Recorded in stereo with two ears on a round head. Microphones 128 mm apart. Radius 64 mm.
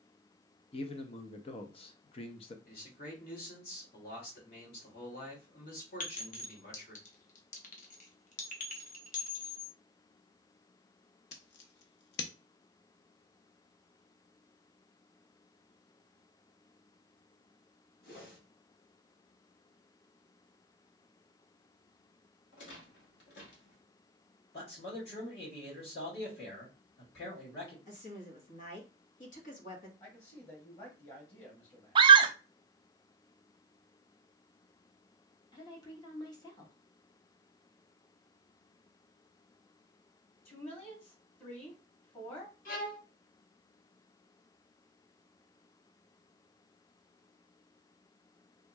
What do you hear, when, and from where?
0.7 s a man speaking: 40° left (ahead or behind), 0.7 m
2.6 s a man speaking: 65° left (ahead or behind), 2 m
6.0 s a clink: 55° left (ahead or behind), 0.9 m
11.3 s scissors: 75° left (ahead or behind), 0.7 m
18.0 s a whoosh: 60° left (ahead or behind), 1.8 m
22.5 s a rattle: 85° left, 1.2 m
24.5 s a man speaking: 70° left (ahead or behind), 2.5 m
27.9 s a woman speaking: 55° left (ahead or behind), 1.2 m
30.0 s a man speaking: 40° left (ahead or behind), 1.8 m
31.9 s a scream: 35° right (ahead or behind), 0.5 m
35.5 s a woman speaking: 25° left (ahead or behind), 1.1 m
40.5 s a woman speaking: 40° left (ahead or behind), 1.9 m
42.6 s a violin: 55° left (ahead or behind), 0.8 m